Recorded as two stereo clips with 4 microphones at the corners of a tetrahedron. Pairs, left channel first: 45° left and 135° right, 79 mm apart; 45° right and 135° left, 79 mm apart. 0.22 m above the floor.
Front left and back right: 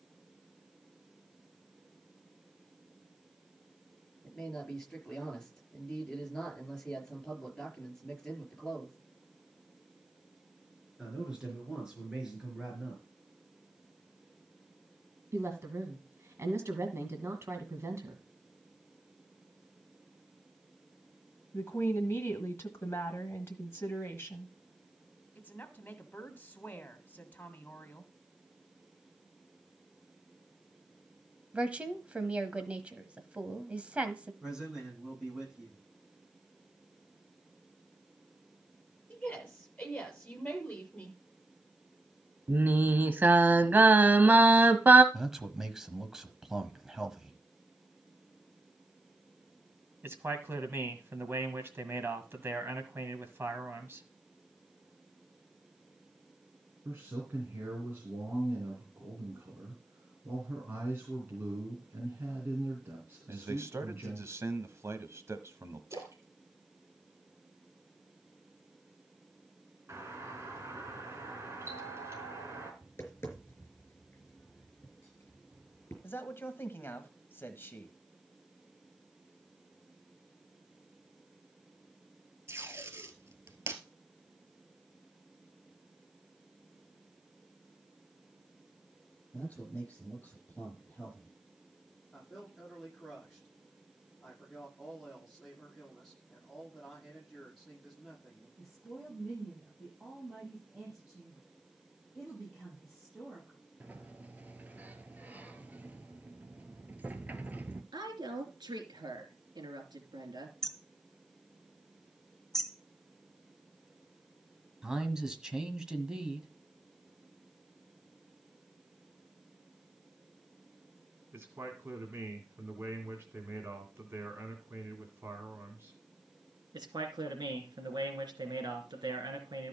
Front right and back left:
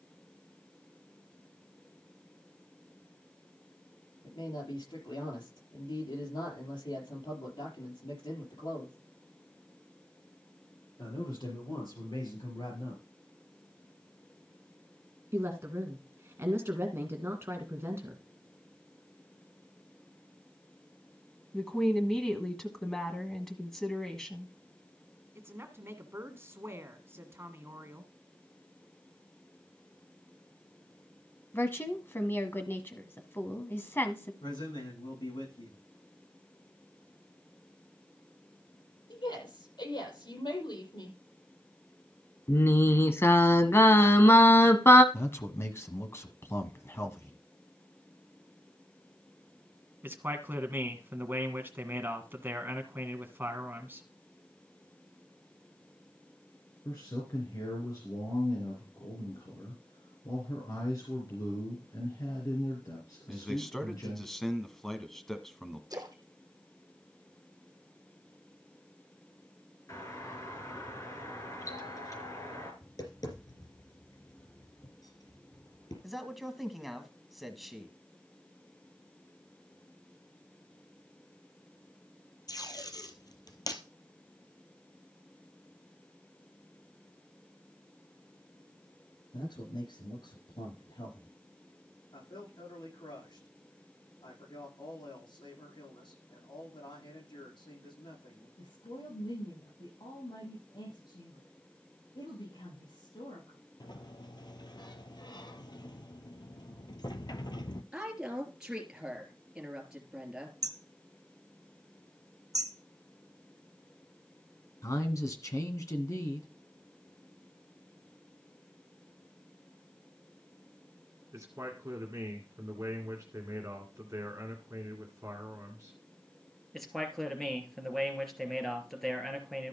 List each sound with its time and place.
4.2 s a man speaking: 35° right, 5 m
11.0 s a man speaking: 55° right, 4.5 m
15.3 s a woman speaking: 175° right, 1.7 m
21.5 s a woman speaking: 30° left, 1.2 m
25.4 s a woman speaking: 100° left, 1.9 m
31.5 s a woman speaking: 75° right, 1.1 m
34.4 s a man speaking: 55° right, 10 m
39.1 s a woman speaking: 30° right, 5.5 m
42.5 s singing: 80° right, 0.9 m
45.1 s a man speaking: 55° right, 1.2 m
50.0 s a man speaking: 175° right, 1.8 m
56.9 s a man speaking: 75° right, 3.5 m
63.3 s a man speaking: 125° right, 1.2 m
65.9 s a splash: 175° left, 2.0 m
69.9 s a doorbell: 80° right, 4.5 m
72.8 s tapping: 15° right, 4 m
76.0 s a man speaking: 50° left, 1.3 m
82.5 s tape being pulled: 80° right, 1.5 m
89.3 s a man speaking: 30° right, 9 m
92.1 s a man speaking: 40° right, 7.5 m
98.6 s a woman speaking: 45° right, 7.5 m
103.8 s a sliding door: 65° right, 0.9 m
107.9 s a woman speaking: 145° right, 3 m
110.6 s hammering: 130° left, 1.6 m
114.8 s a man speaking: 55° right, 1.7 m
121.3 s a man speaking: straight behind, 2 m
126.7 s a man speaking: 130° right, 3 m